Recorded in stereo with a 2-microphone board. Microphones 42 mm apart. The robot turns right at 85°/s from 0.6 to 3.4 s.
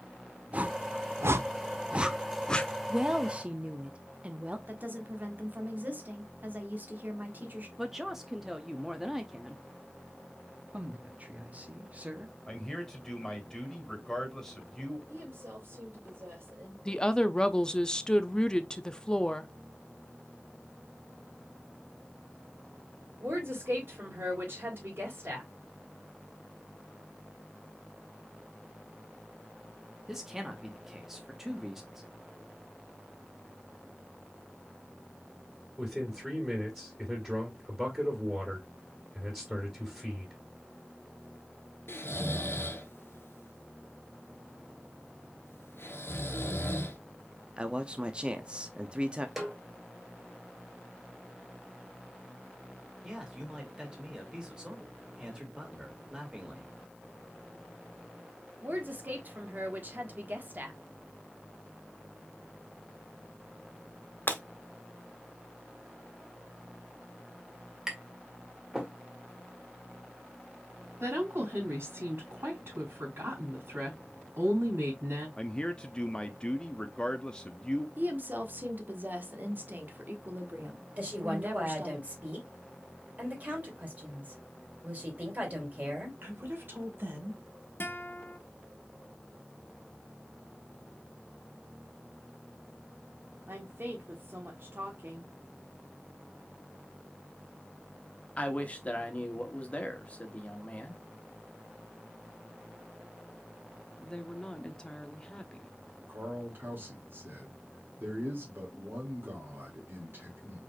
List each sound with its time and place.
0.5 s a whoosh: 35° right (ahead or behind), 0.6 m; by 2.7 s 35° left (ahead or behind), 0.6 m
2.9 s a woman speaking: 160° right, 0.6 m; by 4.6 s 115° right, 0.6 m
4.7 s a woman speaking: 45° right (ahead or behind), 1.3 m
7.8 s a woman speaking: 10° right (ahead or behind), 0.5 m
10.7 s a man speaking: 35° right (ahead or behind), 0.9 m
12.5 s a man speaking: 10° left (ahead or behind), 2 m
15.1 s a woman speaking: 65° right (ahead or behind), 3.5 m
16.9 s a woman speaking: 20° left (ahead or behind), 0.6 m
23.2 s a woman speaking: 60° right (ahead or behind), 3 m
30.1 s a man speaking: 5° right (ahead or behind), 1.1 m
35.8 s a man speaking: 15° right (ahead or behind), 2.5 m
41.9 s snoring: 70° left (ahead or behind), 1.6 m
47.6 s a man speaking: 25° right (ahead or behind), 0.6 m
49.4 s a snare drum: 10° right (ahead or behind), 1.9 m
53.0 s a man speaking: 15° right (ahead or behind), 2.5 m
58.6 s a woman speaking: 45° right (ahead or behind), 1.4 m
64.3 s breaking glass: 55° left (ahead or behind), 1.2 m
67.9 s tapping: 15° right (ahead or behind), 1.7 m
71.0 s a woman speaking: 65° right (ahead or behind), 3 m
75.4 s a man speaking: 20° left (ahead or behind), 0.5 m
78.0 s a woman speaking: 50° right (ahead or behind), 1.2 m
81.0 s a woman speaking: 40° right (ahead or behind), 3 m
86.2 s a woman speaking: 60° right (ahead or behind), 1.9 m
87.8 s a guitar: 60° left (ahead or behind), 0.9 m
93.5 s a woman speaking: 60° right (ahead or behind), 1.1 m
98.4 s a man speaking: 35° left (ahead or behind), 1.1 m
104.0 s a woman speaking: 15° left (ahead or behind), 1.0 m
106.1 s a man speaking: 60° right (ahead or behind), 2.5 m